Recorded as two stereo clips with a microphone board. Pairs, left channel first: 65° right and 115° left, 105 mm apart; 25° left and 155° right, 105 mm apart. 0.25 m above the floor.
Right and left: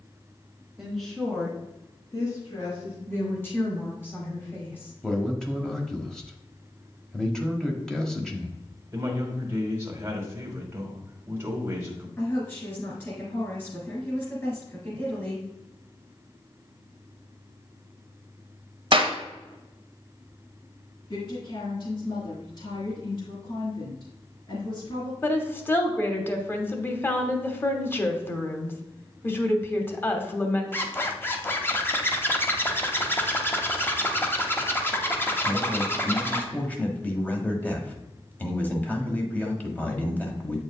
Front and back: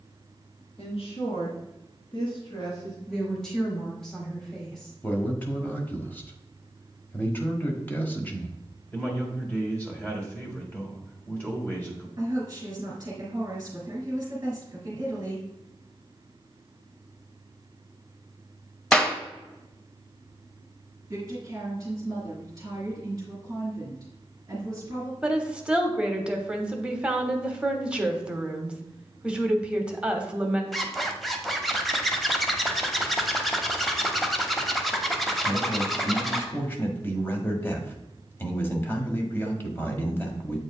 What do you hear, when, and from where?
0.8 s a woman speaking: 30° left, 2.5 m; by 3.0 s 30° right, 3 m
3.1 s a woman speaking: 55° right, 1.5 m
5.0 s a man speaking: 5° left, 1.0 m
8.9 s a man speaking: 75° left, 1.5 m
12.2 s a woman speaking: 115° right, 1.9 m
18.9 s a clap: 100° left, 1.2 m
21.1 s a woman speaking: 105° right, 2.5 m
25.2 s a woman speaking: 95° right, 0.9 m
30.7 s a zipper: 65° right, 0.8 m
35.5 s a man speaking: 15° right, 1.1 m